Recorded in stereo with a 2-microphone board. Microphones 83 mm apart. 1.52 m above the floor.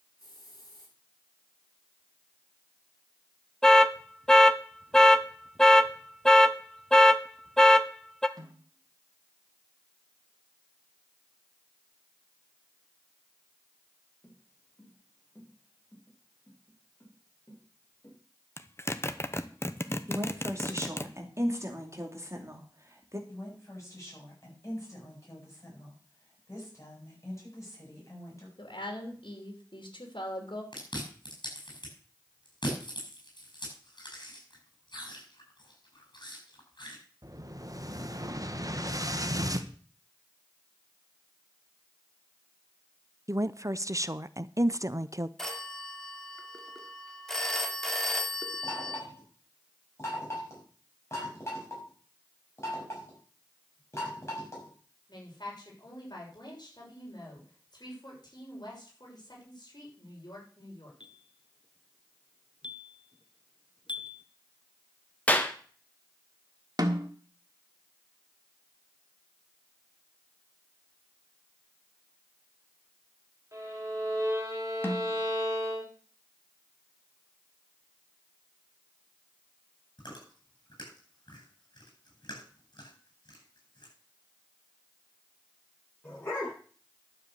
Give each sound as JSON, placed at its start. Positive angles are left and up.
{"t": 0.2, "sound": "a hiss", "side_deg": 50, "distance_m": 8.0}
{"t": 3.6, "sound": "an alarm", "side_deg": 5, "distance_m": 0.9}
{"t": 8.4, "sound": "a snare drum", "side_deg": -50, "distance_m": 4.0}
{"t": 14.2, "sound": "footsteps", "side_deg": 15, "distance_m": 4.0}
{"t": 18.6, "sound": "a zipper", "side_deg": 30, "distance_m": 0.9}
{"t": 20.1, "sound": "a woman speaking", "side_deg": -35, "distance_m": 2.5}
{"t": 23.3, "sound": "a woman speaking", "side_deg": 40, "distance_m": 9.0}
{"t": 28.6, "sound": "a woman speaking", "side_deg": 85, "distance_m": 3.0}
{"t": 30.7, "sound": "chewing", "side_deg": 65, "distance_m": 7.0}
{"t": 37.2, "sound": "an explosion", "side_deg": -45, "distance_m": 1.1}
{"t": 43.3, "sound": "a woman speaking", "side_deg": -40, "distance_m": 0.5}
{"t": 45.4, "sound": "a phone ringing", "side_deg": 5, "distance_m": 2.5}
{"t": 48.6, "sound": "knocking", "side_deg": 35, "distance_m": 7.0}
{"t": 55.1, "sound": "a woman speaking", "side_deg": 60, "distance_m": 6.5}
{"t": 61.0, "sound": "a bell", "side_deg": 75, "distance_m": 1.0}
{"t": 65.3, "sound": "a clap", "side_deg": 15, "distance_m": 1.4}
{"t": 66.8, "sound": "a snare drum", "side_deg": -50, "distance_m": 1.7}
{"t": 73.5, "sound": "a violin", "side_deg": -35, "distance_m": 4.0}
{"t": 74.8, "sound": "a snare drum", "side_deg": 25, "distance_m": 2.0}
{"t": 80.0, "sound": "chewing", "side_deg": 60, "distance_m": 9.0}
{"t": 86.0, "sound": "a dog barking", "side_deg": 30, "distance_m": 8.5}